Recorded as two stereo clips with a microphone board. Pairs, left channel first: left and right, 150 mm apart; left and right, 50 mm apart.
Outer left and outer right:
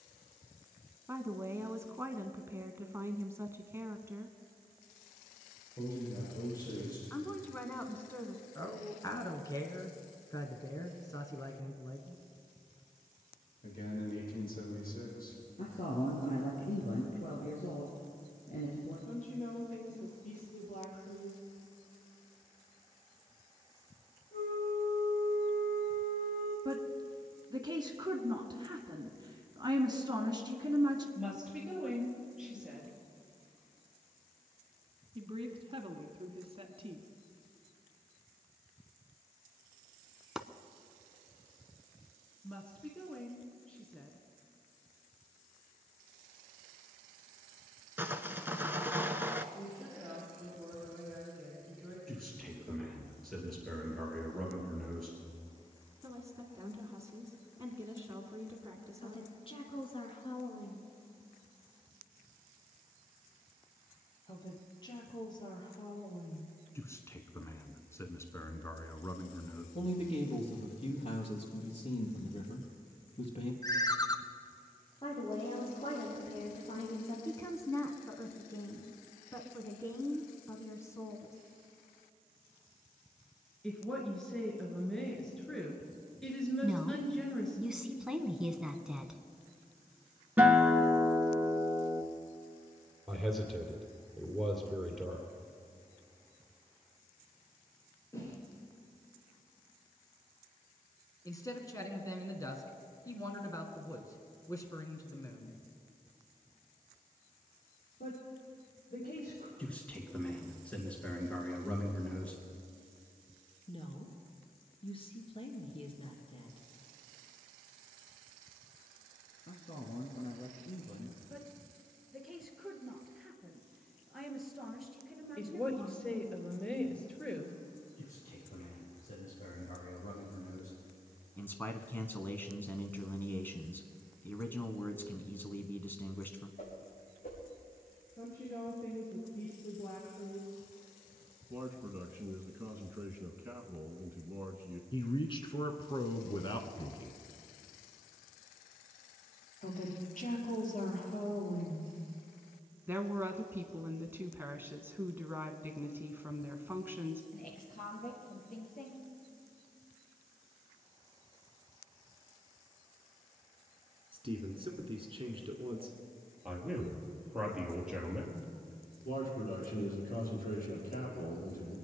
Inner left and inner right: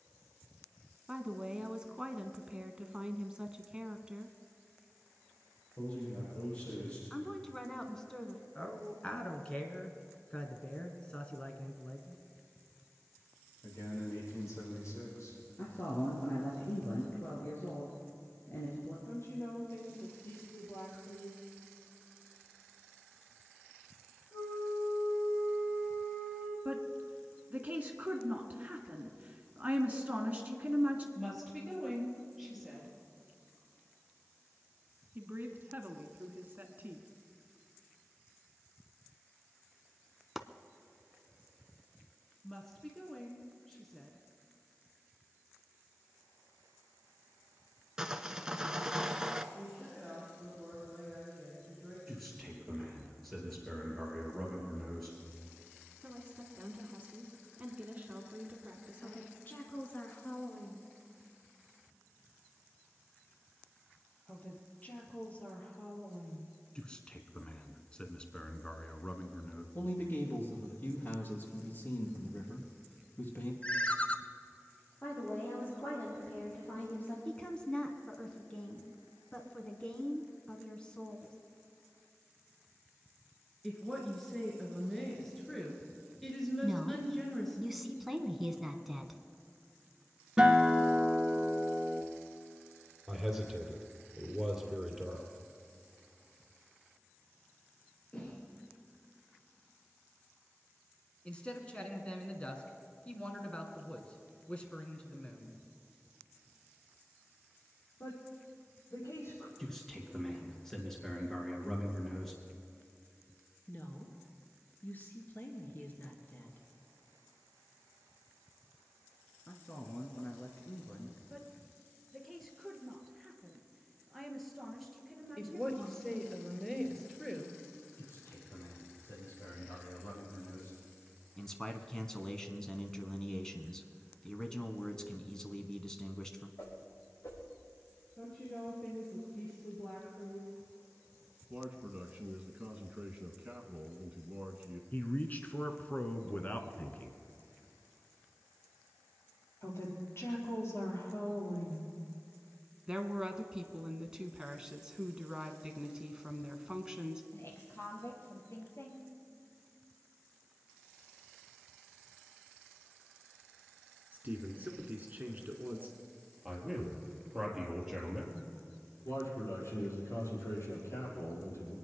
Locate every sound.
1.1 s a woman speaking: 15° right (ahead or behind), 1.0 m
5.8 s a man speaking: 25° left (ahead or behind), 6 m
7.1 s a woman speaking: 10° left (ahead or behind), 1.4 m
8.6 s a man speaking: 25° left (ahead or behind), 1.6 m
13.6 s a man speaking: 70° left (ahead or behind), 6 m
15.6 s a man speaking: 50° left (ahead or behind), 3 m
19.1 s a woman speaking: 55° left (ahead or behind), 4 m
24.3 s a flute: 50° left (ahead or behind), 6 m
26.6 s a woman speaking: 30° right (ahead or behind), 1.8 m
31.1 s a woman speaking: 5° right (ahead or behind), 4 m
35.1 s a woman speaking: 35° right (ahead or behind), 1.3 m
40.4 s chopping: 5° right (ahead or behind), 0.7 m
42.4 s a woman speaking: 5° left (ahead or behind), 1.4 m
48.0 s sawing: 15° right (ahead or behind), 0.8 m
49.5 s a woman speaking: 20° right (ahead or behind), 6.5 m
52.1 s a man speaking: centre (ahead or behind), 3 m
56.0 s a woman speaking: 20° right (ahead or behind), 2.0 m
59.0 s a woman speaking: 35° left (ahead or behind), 2.5 m
64.3 s a woman speaking: 30° left (ahead or behind), 3 m
66.8 s a man speaking: 20° left (ahead or behind), 1.2 m
69.8 s a man speaking: 45° left (ahead or behind), 2.5 m
73.6 s a ringtone: 25° left (ahead or behind), 0.9 m
75.0 s a woman speaking: 40° left (ahead or behind), 6 m
77.2 s a woman speaking: 20° left (ahead or behind), 1.4 m
83.6 s a woman speaking: 5° left (ahead or behind), 2.5 m
86.6 s a woman speaking: 5° right (ahead or behind), 1.2 m
90.4 s a guitar: 10° right (ahead or behind), 1.5 m
93.1 s a man speaking: centre (ahead or behind), 2.5 m
98.1 s a whoosh: 20° left (ahead or behind), 3 m
101.2 s a man speaking: 20° left (ahead or behind), 1.9 m
108.0 s a woman speaking: 80° left, 5.5 m
109.6 s a man speaking: 5° left (ahead or behind), 2 m
113.7 s a woman speaking: 35° left (ahead or behind), 2.5 m
119.5 s a man speaking: 40° left (ahead or behind), 2.0 m
121.3 s a woman speaking: centre (ahead or behind), 2.5 m
125.4 s a woman speaking: 10° left (ahead or behind), 2.5 m
128.0 s a man speaking: 55° left (ahead or behind), 5 m
131.4 s a man speaking: 15° left (ahead or behind), 1.2 m
136.6 s a whoosh: 60° left (ahead or behind), 5 m
138.2 s a woman speaking: 10° left (ahead or behind), 2.5 m
141.5 s a man speaking: 15° right (ahead or behind), 1.2 m
144.9 s a man speaking: 35° left (ahead or behind), 1.4 m
149.6 s a woman speaking: 60° left (ahead or behind), 3.5 m
152.9 s a woman speaking: 15° right (ahead or behind), 1.3 m
157.3 s a woman speaking: 60° left (ahead or behind), 3.5 m
164.1 s a man speaking: 35° right (ahead or behind), 1.7 m
166.4 s a man speaking: 5° right (ahead or behind), 4 m
169.1 s a man speaking: 75° left (ahead or behind), 5.5 m